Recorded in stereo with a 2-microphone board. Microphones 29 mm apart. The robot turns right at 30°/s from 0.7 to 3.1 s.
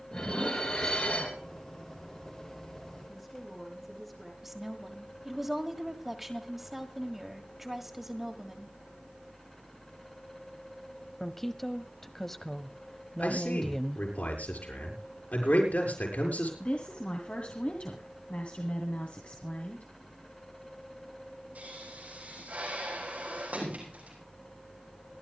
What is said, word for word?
Mister Lawrence and his wife was no one. It was only the reflection of himself in a mirror, dressed as a nobleman. From Quito to Cuzco, not I an see, Indian, replied Sister Anne. A great dust that comes as... This is my first winter, Master Meadowmouse explained.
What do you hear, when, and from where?
0.1 s dishes clattering: 20° left (ahead or behind), 3 m; by 1.4 s 40° left (ahead or behind), 3 m
3.1 s a woman speaking: 5° left (ahead or behind), 8 m
4.4 s a woman speaking: 5° right (ahead or behind), 1.7 m
11.2 s a woman speaking: 15° left (ahead or behind), 1.2 m
13.2 s a man speaking: 75° left (ahead or behind), 6 m
16.6 s a woman speaking: 50° left (ahead or behind), 2.5 m
21.6 s a pop: 65° right (ahead or behind), 4.5 m